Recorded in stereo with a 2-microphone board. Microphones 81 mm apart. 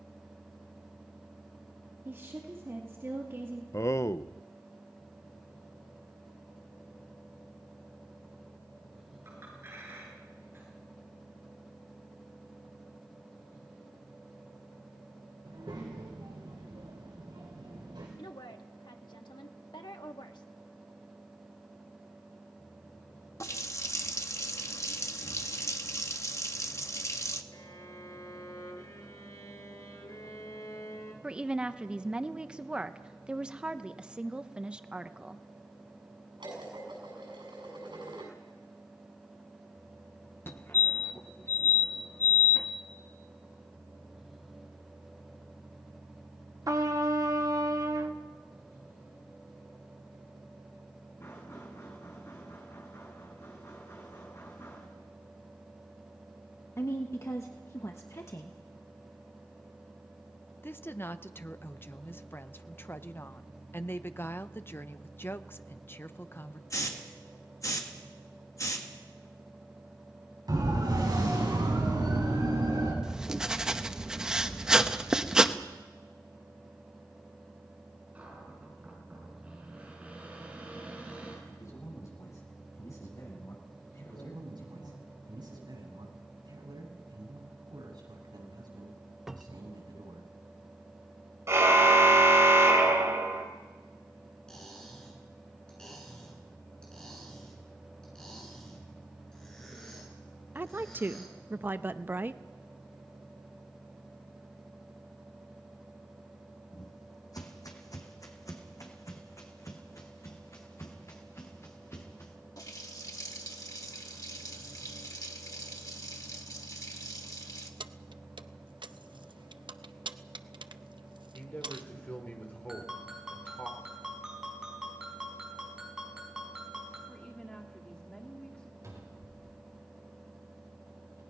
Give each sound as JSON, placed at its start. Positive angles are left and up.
{"t": 2.0, "sound": "a woman speaking", "side_deg": -30, "distance_m": 2.0}
{"t": 3.7, "sound": "a man speaking", "side_deg": 40, "distance_m": 0.5}
{"t": 9.2, "sound": "a clink", "side_deg": -30, "distance_m": 9.5}
{"t": 15.4, "sound": "a child speaking", "side_deg": -80, "distance_m": 4.0}
{"t": 18.2, "sound": "a woman speaking", "side_deg": 70, "distance_m": 1.5}
{"t": 23.4, "sound": "a running tap", "side_deg": 40, "distance_m": 1.0}
{"t": 27.5, "sound": "a violin", "side_deg": 55, "distance_m": 2.5}
{"t": 31.2, "sound": "a woman speaking", "side_deg": -10, "distance_m": 0.9}
{"t": 36.4, "sound": "dishes clattering", "side_deg": -80, "distance_m": 6.5}
{"t": 40.5, "sound": "a fire alarm", "side_deg": 30, "distance_m": 1.3}
{"t": 46.7, "sound": "a trumpet", "side_deg": -45, "distance_m": 1.4}
{"t": 51.2, "sound": "knocking", "side_deg": 35, "distance_m": 8.5}
{"t": 56.8, "sound": "a woman speaking", "side_deg": 35, "distance_m": 1.0}
{"t": 60.6, "sound": "a woman speaking", "side_deg": 30, "distance_m": 0.7}
{"t": 66.7, "sound": "a hiss", "side_deg": 40, "distance_m": 2.0}
{"t": 70.5, "sound": "a siren", "side_deg": -55, "distance_m": 6.5}
{"t": 73.0, "sound": "writing", "side_deg": -10, "distance_m": 0.8}
{"t": 78.2, "sound": "a cupboard door", "side_deg": -20, "distance_m": 9.0}
{"t": 81.5, "sound": "a man speaking", "side_deg": 40, "distance_m": 7.0}
{"t": 84.0, "sound": "a man speaking", "side_deg": -65, "distance_m": 6.5}
{"t": 89.3, "sound": "a cupboard door", "side_deg": -5, "distance_m": 0.5}
{"t": 91.5, "sound": "a car horn", "side_deg": -35, "distance_m": 2.5}
{"t": 94.5, "sound": "cutlery clinking", "side_deg": 10, "distance_m": 8.0}
{"t": 100.5, "sound": "a woman speaking", "side_deg": -25, "distance_m": 0.7}
{"t": 106.7, "sound": "footsteps", "side_deg": 55, "distance_m": 2.5}
{"t": 112.6, "sound": "a running tap", "side_deg": 50, "distance_m": 1.8}
{"t": 117.8, "sound": "keys jangling", "side_deg": -90, "distance_m": 0.6}
{"t": 121.3, "sound": "a man speaking", "side_deg": 20, "distance_m": 3.5}
{"t": 122.7, "sound": "a ringtone", "side_deg": -5, "distance_m": 5.5}
{"t": 127.1, "sound": "a woman speaking", "side_deg": 10, "distance_m": 1.8}
{"t": 128.8, "sound": "a cupboard door", "side_deg": -45, "distance_m": 5.0}